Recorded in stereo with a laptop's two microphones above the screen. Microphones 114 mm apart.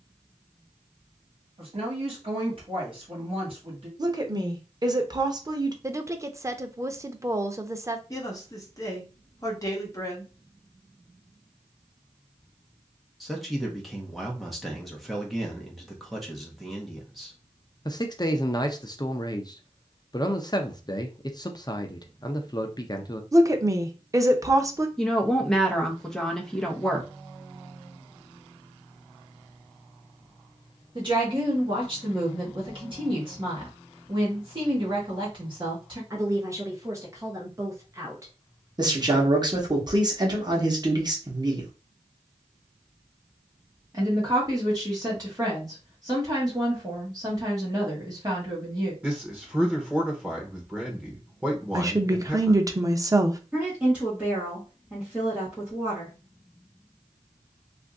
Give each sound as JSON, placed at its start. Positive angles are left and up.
{"t": 1.6, "sound": "a woman speaking", "side_deg": -50, "distance_m": 1.7}
{"t": 4.0, "sound": "a woman speaking", "side_deg": -35, "distance_m": 0.8}
{"t": 5.8, "sound": "a woman speaking", "side_deg": -25, "distance_m": 0.5}
{"t": 8.1, "sound": "a man speaking", "side_deg": 30, "distance_m": 1.0}
{"t": 13.2, "sound": "a man speaking", "side_deg": 0, "distance_m": 0.8}
{"t": 17.9, "sound": "a man speaking", "side_deg": 35, "distance_m": 0.5}
{"t": 23.3, "sound": "a woman speaking", "side_deg": -25, "distance_m": 0.6}
{"t": 25.0, "sound": "a woman speaking", "side_deg": 5, "distance_m": 0.6}
{"t": 30.9, "sound": "a woman speaking", "side_deg": -45, "distance_m": 1.4}
{"t": 36.1, "sound": "a woman speaking", "side_deg": -25, "distance_m": 0.7}
{"t": 38.8, "sound": "a man speaking", "side_deg": -35, "distance_m": 1.0}
{"t": 43.9, "sound": "a woman speaking", "side_deg": -30, "distance_m": 1.4}
{"t": 49.0, "sound": "a man speaking", "side_deg": -10, "distance_m": 0.9}
{"t": 51.7, "sound": "a woman speaking", "side_deg": -30, "distance_m": 0.6}
{"t": 53.5, "sound": "a woman speaking", "side_deg": -10, "distance_m": 1.2}